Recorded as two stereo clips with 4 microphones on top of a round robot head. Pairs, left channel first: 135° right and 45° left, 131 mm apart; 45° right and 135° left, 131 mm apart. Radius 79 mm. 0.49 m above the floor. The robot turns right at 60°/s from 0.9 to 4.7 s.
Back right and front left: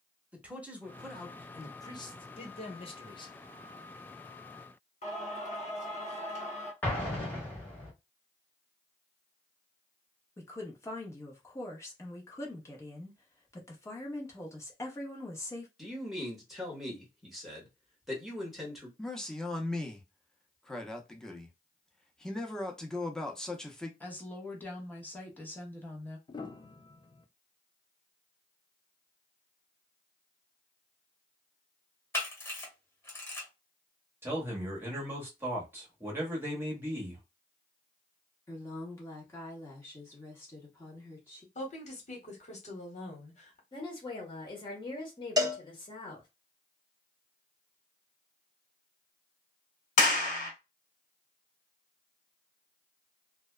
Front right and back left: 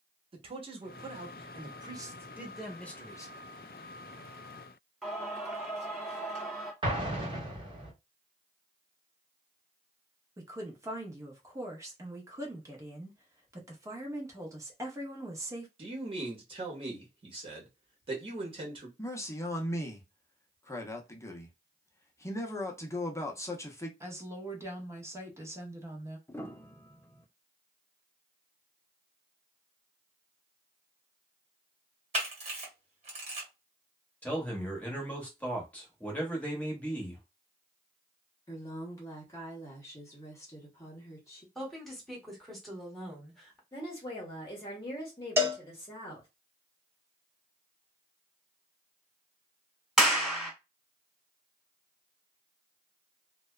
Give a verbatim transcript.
The torches were put out, and the priests did their mysteries. We couldn't find you, of course, and we couldn't get in, but the firemen told us everyone was safe. Do you mean to tell me, he said, that you intend to— Mercy on me, cried out the goody. He never ought to go about such a fig— As lower down my sight descended on them. Tell him your innermost thoughts, whatever they may be. Her long black eyelashes rested upon her cheek. Hoping to speak with Crystal alone. Venezuela is our nearest neighbor to the south.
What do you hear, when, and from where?
0.3 s a man speaking: 120° left, 0.8 m; by 3.4 s 90° right, 0.8 m
5.0 s singing: 135° right, 1.8 m
6.8 s an explosion: 160° left, 1.2 m
10.4 s a woman speaking: straight behind, 1.0 m
15.8 s a man speaking: 130° left, 1.2 m
19.0 s a man speaking: 55° right, 0.7 m
24.0 s a woman speaking: 170° left, 0.9 m
26.3 s a piano: 105° right, 0.6 m
32.1 s a camera shutter: 160° left, 1.5 m
34.2 s a man speaking: 15° left, 1.3 m
38.5 s a woman speaking: 85° right, 0.9 m
41.5 s a woman speaking: 135° right, 1.3 m
43.7 s a woman speaking: 100° right, 1.0 m
45.4 s a cowbell: 75° left, 1.1 m
50.0 s a clap: 135° right, 1.6 m